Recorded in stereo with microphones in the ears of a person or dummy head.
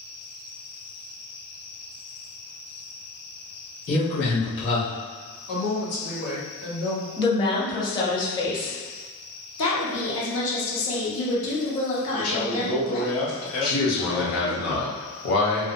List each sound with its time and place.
3.9 s a man speaking: 70° left (ahead or behind), 0.9 m
5.5 s a woman speaking: 65° left (ahead or behind), 1.2 m
7.2 s a woman speaking: 25° left (ahead or behind), 0.8 m
9.6 s a woman speaking: 65° left (ahead or behind), 0.7 m
12.1 s a man speaking: 85° left, 1.4 m
13.6 s a man speaking: 65° left (ahead or behind), 0.9 m